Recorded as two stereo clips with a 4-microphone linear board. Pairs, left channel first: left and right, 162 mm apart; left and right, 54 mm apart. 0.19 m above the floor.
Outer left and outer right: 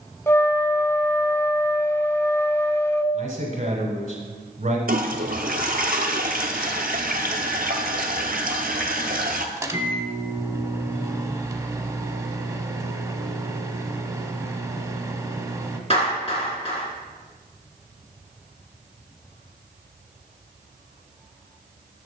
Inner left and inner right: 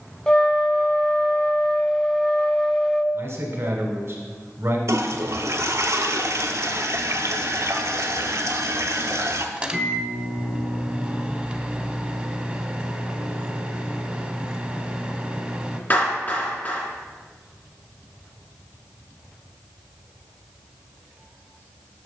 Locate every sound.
0.3 s a flute: 15° left (ahead or behind), 0.5 m
3.1 s a man speaking: 55° right (ahead or behind), 1.9 m
4.9 s a toilet flushing: 70° right (ahead or behind), 0.8 m
9.6 s a microwave: 20° right (ahead or behind), 0.8 m
15.9 s a clap: 35° left (ahead or behind), 2.5 m